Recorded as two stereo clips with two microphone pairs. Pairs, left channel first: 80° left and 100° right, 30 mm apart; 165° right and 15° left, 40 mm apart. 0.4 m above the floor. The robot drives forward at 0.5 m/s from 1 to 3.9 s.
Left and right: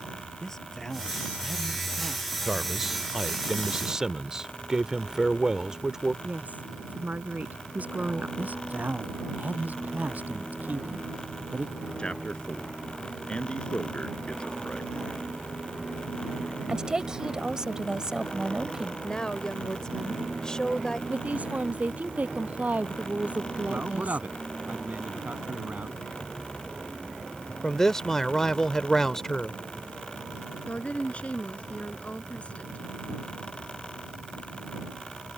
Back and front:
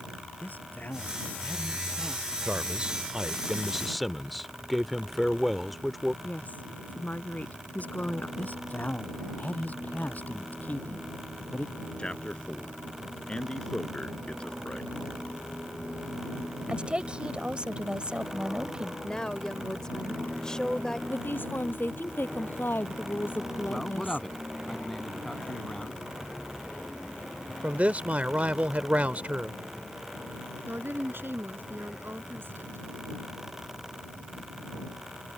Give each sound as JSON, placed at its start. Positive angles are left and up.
{"t": 0.4, "sound": "a man speaking", "azimuth_deg": 150}
{"t": 2.5, "sound": "a man speaking", "azimuth_deg": -25}
{"t": 6.2, "sound": "a woman speaking", "azimuth_deg": -120}
{"t": 8.4, "sound": "a man speaking", "azimuth_deg": -120}
{"t": 12.0, "sound": "a man speaking", "azimuth_deg": 130}
{"t": 16.7, "sound": "a woman speaking", "azimuth_deg": -45}
{"t": 19.0, "sound": "a woman speaking", "azimuth_deg": 130}
{"t": 21.1, "sound": "a woman speaking", "azimuth_deg": -135}
{"t": 23.7, "sound": "a man speaking", "azimuth_deg": -85}
{"t": 27.6, "sound": "a man speaking", "azimuth_deg": 15}
{"t": 30.7, "sound": "a woman speaking", "azimuth_deg": 35}